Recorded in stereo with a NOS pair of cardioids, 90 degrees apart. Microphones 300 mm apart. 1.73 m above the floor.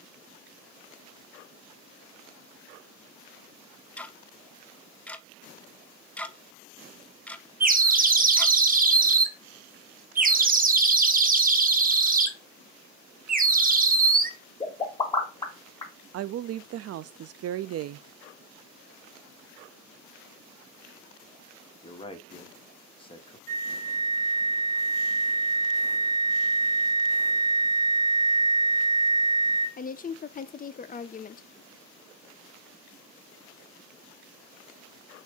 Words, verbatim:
I will leave the house this very day. You're right, Hill, said Cook. An itching propensity for argument.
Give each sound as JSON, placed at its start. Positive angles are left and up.
{"t": 4.0, "sound": "ticking", "azimuth_deg": 5, "distance_m": 0.6}
{"t": 7.6, "sound": "a bird", "azimuth_deg": -30, "distance_m": 1.3}
{"t": 14.6, "sound": "a pop", "azimuth_deg": 15, "distance_m": 3.0}
{"t": 16.1, "sound": "a woman speaking", "azimuth_deg": -55, "distance_m": 0.5}
{"t": 21.8, "sound": "a man speaking", "azimuth_deg": 15, "distance_m": 1.8}
{"t": 23.5, "sound": "a flute", "azimuth_deg": 10, "distance_m": 2.5}
{"t": 29.8, "sound": "a woman speaking", "azimuth_deg": 30, "distance_m": 0.6}